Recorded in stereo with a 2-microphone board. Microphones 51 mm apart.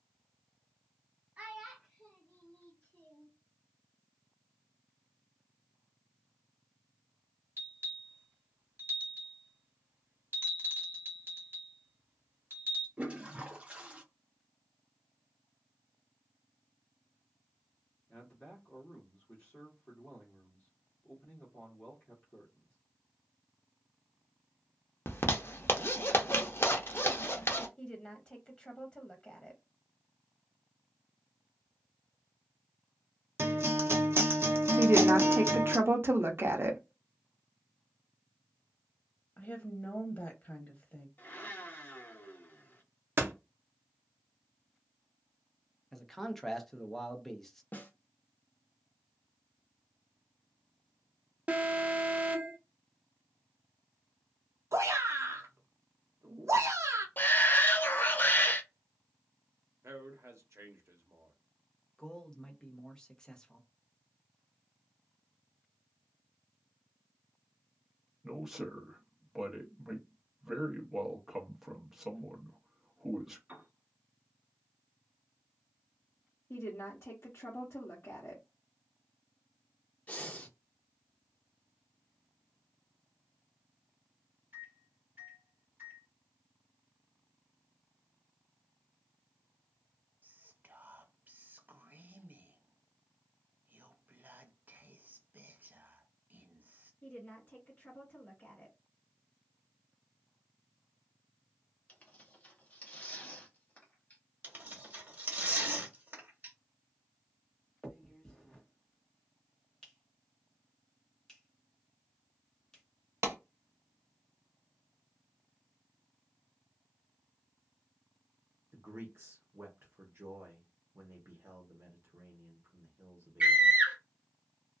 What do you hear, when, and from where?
1.4 s a child speaking: 30° right (ahead or behind), 0.6 m; by 3.3 s 40° left (ahead or behind), 1.3 m
7.6 s a bell: 55° right (ahead or behind), 1.0 m
13.0 s a toilet flushing: 25° right (ahead or behind), 0.7 m
18.1 s a man speaking: 20° left (ahead or behind), 1.1 m
25.1 s a zipper: 55° left (ahead or behind), 0.5 m
27.8 s a woman speaking: 25° left (ahead or behind), 0.5 m
33.4 s a guitar: 55° right (ahead or behind), 0.6 m
34.8 s a woman speaking: 55° right (ahead or behind), 0.5 m
39.4 s a woman speaking: 45° left (ahead or behind), 0.6 m
41.2 s a blender: 40° left (ahead or behind), 0.8 m
43.2 s a door slam: 50° right (ahead or behind), 0.7 m
45.9 s a man speaking: 5° left (ahead or behind), 0.6 m
47.7 s a snare drum: 35° left (ahead or behind), 0.6 m
51.5 s an alarm: 30° right (ahead or behind), 0.6 m
54.7 s a shout: 80° right, 0.6 m
57.2 s a shout: 45° left (ahead or behind), 0.5 m
59.8 s a man speaking: 75° right (ahead or behind), 0.8 m
62.0 s a man speaking: 15° left (ahead or behind), 0.7 m
68.2 s a man speaking: 10° right (ahead or behind), 0.9 m
73.5 s a piano: 35° right (ahead or behind), 1.7 m
76.5 s a woman speaking: 55° left (ahead or behind), 0.8 m
80.1 s breathing: 30° left (ahead or behind), 0.6 m
84.5 s a microwave: 45° right (ahead or behind), 1.5 m
90.2 s whispering: 35° right (ahead or behind), 0.5 m
97.0 s a woman speaking: 30° left (ahead or behind), 1.6 m
101.9 s tearing paper: 30° left (ahead or behind), 1.0 m
104.4 s tearing paper: 40° right (ahead or behind), 1.0 m
107.8 s a finger snap: 10° left (ahead or behind), 1.1 m
113.2 s a clap: 65° right (ahead or behind), 0.9 m
118.7 s a man speaking: 60° right (ahead or behind), 0.9 m
123.4 s a scream: 25° right (ahead or behind), 1.0 m